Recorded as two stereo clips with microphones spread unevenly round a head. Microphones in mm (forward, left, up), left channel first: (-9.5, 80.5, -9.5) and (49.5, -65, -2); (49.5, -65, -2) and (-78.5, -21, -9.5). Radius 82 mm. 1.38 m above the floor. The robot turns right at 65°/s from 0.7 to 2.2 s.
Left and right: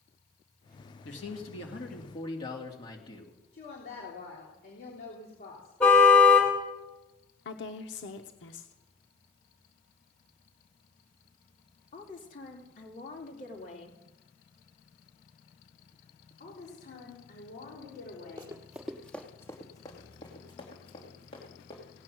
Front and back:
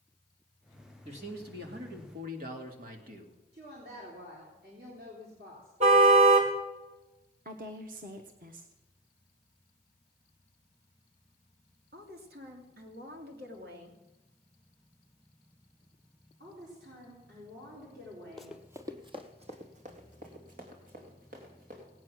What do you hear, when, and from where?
1.1 s a man speaking: 100° left, 2 m; by 3.4 s 175° left, 2 m
3.5 s a woman speaking: 145° left, 3.5 m
5.8 s a car horn: 160° right, 3 m
7.5 s a woman speaking: 125° left, 0.9 m
11.9 s a woman speaking: 160° left, 3 m
16.4 s a woman speaking: 150° left, 4.5 m
18.4 s running footsteps: 95° right, 1.5 m; by 21.8 s 170° left, 5.5 m